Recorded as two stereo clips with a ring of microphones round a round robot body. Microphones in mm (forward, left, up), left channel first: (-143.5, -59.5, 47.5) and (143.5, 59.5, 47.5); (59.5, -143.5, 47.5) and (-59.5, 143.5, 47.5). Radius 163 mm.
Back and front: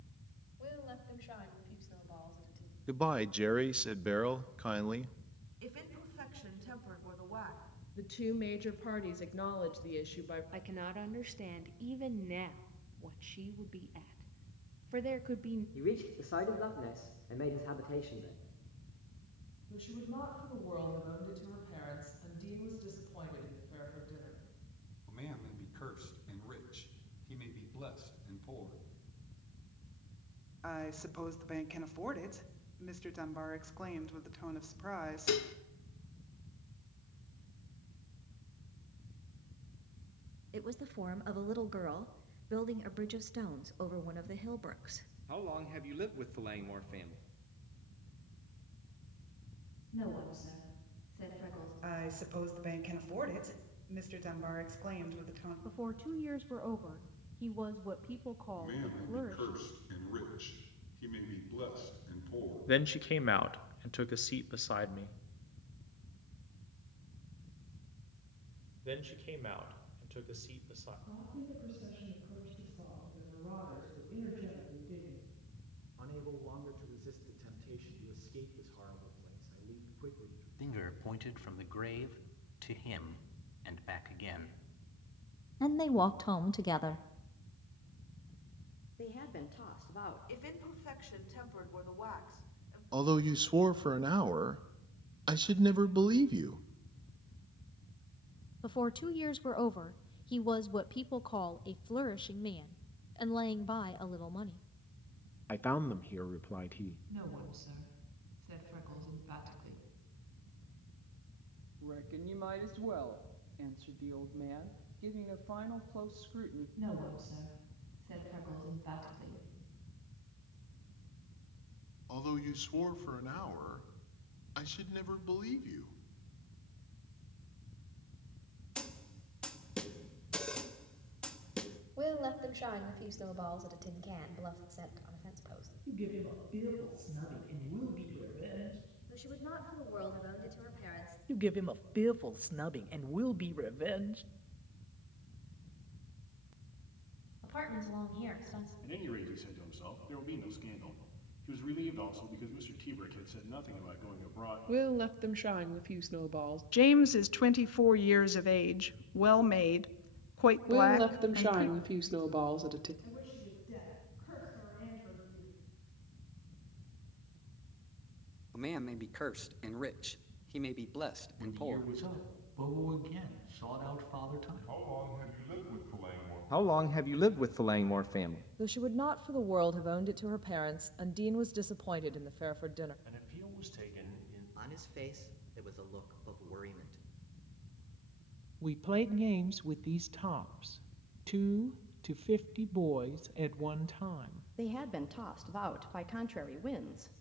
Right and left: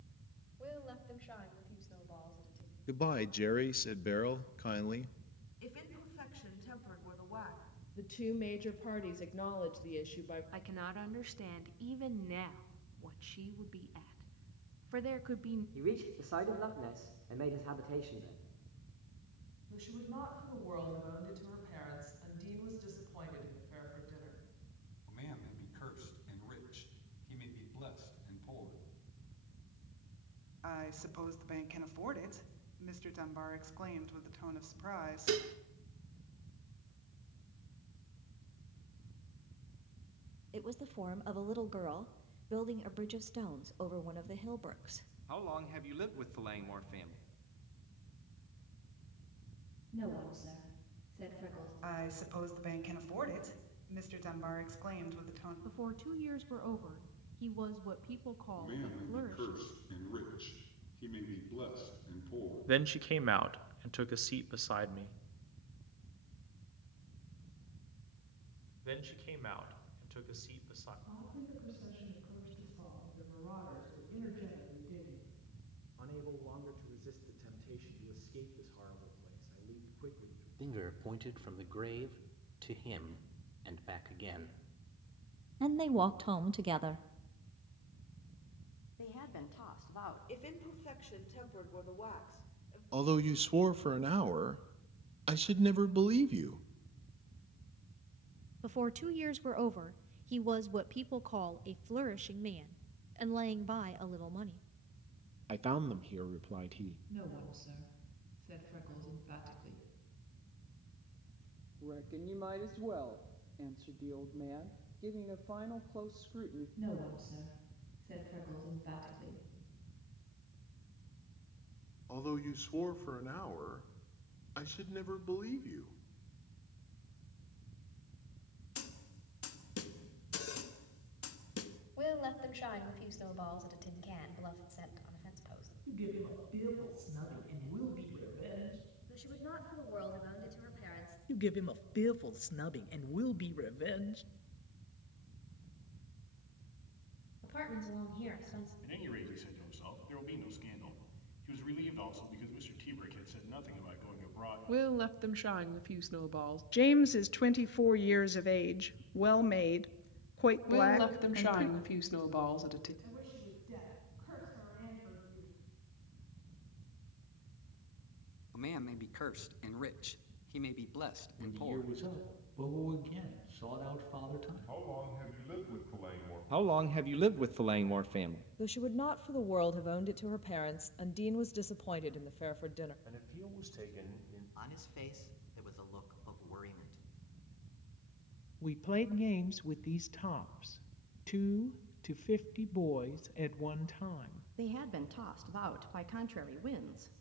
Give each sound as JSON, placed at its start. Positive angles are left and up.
{"t": 0.6, "sound": "a woman speaking", "azimuth_deg": -165, "distance_m": 4.0}
{"t": 2.9, "sound": "a man speaking", "azimuth_deg": -60, "distance_m": 0.6}
{"t": 5.6, "sound": "a woman speaking", "azimuth_deg": -25, "distance_m": 4.0}
{"t": 8.0, "sound": "a woman speaking", "azimuth_deg": -120, "distance_m": 1.4}
{"t": 10.5, "sound": "a woman speaking", "azimuth_deg": 85, "distance_m": 1.5}
{"t": 15.8, "sound": "a man speaking", "azimuth_deg": 150, "distance_m": 2.0}
{"t": 19.7, "sound": "a woman speaking", "azimuth_deg": 130, "distance_m": 6.5}
{"t": 25.1, "sound": "a man speaking", "azimuth_deg": -80, "distance_m": 4.0}
{"t": 30.6, "sound": "a woman speaking", "azimuth_deg": 115, "distance_m": 2.0}
{"t": 35.3, "sound": "dishes clattering", "azimuth_deg": 160, "distance_m": 1.3}
{"t": 40.5, "sound": "a woman speaking", "azimuth_deg": 55, "distance_m": 1.2}
{"t": 45.3, "sound": "a man speaking", "azimuth_deg": 85, "distance_m": 1.5}
{"t": 49.9, "sound": "a woman speaking", "azimuth_deg": -175, "distance_m": 9.5}
{"t": 51.8, "sound": "a woman speaking", "azimuth_deg": 90, "distance_m": 4.5}
{"t": 55.6, "sound": "a woman speaking", "azimuth_deg": 105, "distance_m": 1.4}
{"t": 58.6, "sound": "a man speaking", "azimuth_deg": -145, "distance_m": 9.5}
{"t": 62.7, "sound": "a man speaking", "azimuth_deg": 155, "distance_m": 1.0}
{"t": 68.8, "sound": "a man speaking", "azimuth_deg": 90, "distance_m": 3.0}
{"t": 71.1, "sound": "a woman speaking", "azimuth_deg": 90, "distance_m": 8.5}
{"t": 76.0, "sound": "a man speaking", "azimuth_deg": 65, "distance_m": 3.0}
{"t": 80.6, "sound": "a man speaking", "azimuth_deg": -175, "distance_m": 1.6}
{"t": 85.6, "sound": "a woman speaking", "azimuth_deg": 150, "distance_m": 0.8}
{"t": 89.0, "sound": "a woman speaking", "azimuth_deg": -100, "distance_m": 1.7}
{"t": 90.3, "sound": "a woman speaking", "azimuth_deg": -135, "distance_m": 3.5}
{"t": 92.9, "sound": "a man speaking", "azimuth_deg": 75, "distance_m": 0.9}
{"t": 98.6, "sound": "a woman speaking", "azimuth_deg": 145, "distance_m": 0.6}
{"t": 105.5, "sound": "a man speaking", "azimuth_deg": 130, "distance_m": 0.8}
{"t": 107.1, "sound": "a woman speaking", "azimuth_deg": 45, "distance_m": 6.5}
{"t": 111.8, "sound": "a woman speaking", "azimuth_deg": 35, "distance_m": 1.5}
{"t": 116.8, "sound": "a woman speaking", "azimuth_deg": 50, "distance_m": 6.5}
{"t": 122.1, "sound": "a man speaking", "azimuth_deg": -150, "distance_m": 1.8}
{"t": 128.8, "sound": "a snare drum", "azimuth_deg": -70, "distance_m": 1.4}
{"t": 132.0, "sound": "a woman speaking", "azimuth_deg": -55, "distance_m": 3.5}
{"t": 135.9, "sound": "a man speaking", "azimuth_deg": 90, "distance_m": 6.5}
{"t": 139.1, "sound": "a woman speaking", "azimuth_deg": -115, "distance_m": 8.5}
{"t": 141.3, "sound": "a man speaking", "azimuth_deg": -60, "distance_m": 1.0}
{"t": 147.4, "sound": "a woman speaking", "azimuth_deg": -130, "distance_m": 3.5}
{"t": 148.8, "sound": "a man speaking", "azimuth_deg": -80, "distance_m": 5.0}
{"t": 154.7, "sound": "a woman speaking", "azimuth_deg": 80, "distance_m": 1.3}
{"t": 156.7, "sound": "a woman speaking", "azimuth_deg": -120, "distance_m": 0.8}
{"t": 160.7, "sound": "a woman speaking", "azimuth_deg": -50, "distance_m": 1.9}
{"t": 163.0, "sound": "a woman speaking", "azimuth_deg": 155, "distance_m": 7.0}
{"t": 168.5, "sound": "a man speaking", "azimuth_deg": -70, "distance_m": 1.1}
{"t": 171.4, "sound": "a man speaking", "azimuth_deg": 40, "distance_m": 5.5}
{"t": 174.7, "sound": "a man speaking", "azimuth_deg": 25, "distance_m": 6.0}
{"t": 176.5, "sound": "a man speaking", "azimuth_deg": 145, "distance_m": 0.8}
{"t": 178.6, "sound": "a woman speaking", "azimuth_deg": -30, "distance_m": 0.8}
{"t": 183.1, "sound": "a man speaking", "azimuth_deg": 35, "distance_m": 4.5}
{"t": 184.6, "sound": "a man speaking", "azimuth_deg": -35, "distance_m": 2.0}
{"t": 188.6, "sound": "a woman speaking", "azimuth_deg": -30, "distance_m": 0.9}
{"t": 194.6, "sound": "a woman speaking", "azimuth_deg": 110, "distance_m": 1.4}